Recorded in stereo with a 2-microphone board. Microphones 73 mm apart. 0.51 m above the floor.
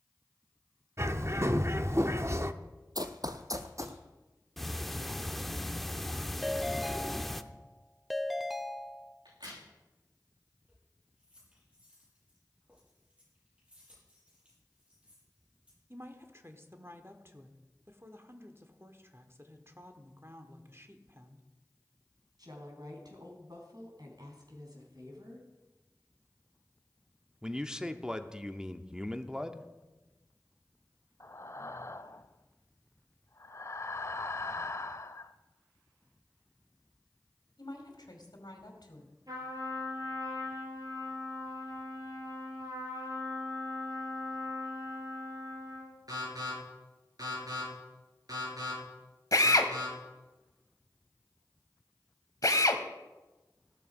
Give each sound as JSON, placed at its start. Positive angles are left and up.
{"t": 1.0, "sound": "a bird", "side_deg": -40, "distance_m": 0.6}
{"t": 3.0, "sound": "running footsteps", "side_deg": -60, "distance_m": 0.9}
{"t": 4.6, "sound": "ticking", "side_deg": 0, "distance_m": 0.6}
{"t": 6.4, "sound": "a ringtone", "side_deg": 0, "distance_m": 0.5}
{"t": 9.2, "sound": "a crack", "side_deg": -90, "distance_m": 9.0}
{"t": 10.7, "sound": "keys jangling", "side_deg": -15, "distance_m": 9.0}
{"t": 15.9, "sound": "a woman speaking", "side_deg": -35, "distance_m": 1.3}
{"t": 22.4, "sound": "a woman speaking", "side_deg": -65, "distance_m": 4.0}
{"t": 27.4, "sound": "a man speaking", "side_deg": -10, "distance_m": 0.7}
{"t": 31.2, "sound": "breathing", "side_deg": 40, "distance_m": 0.5}
{"t": 37.6, "sound": "a woman speaking", "side_deg": 70, "distance_m": 2.5}
{"t": 39.3, "sound": "a trumpet", "side_deg": -60, "distance_m": 8.5}
{"t": 46.1, "sound": "an alarm", "side_deg": -60, "distance_m": 7.0}
{"t": 49.3, "sound": "a drill", "side_deg": 50, "distance_m": 1.2}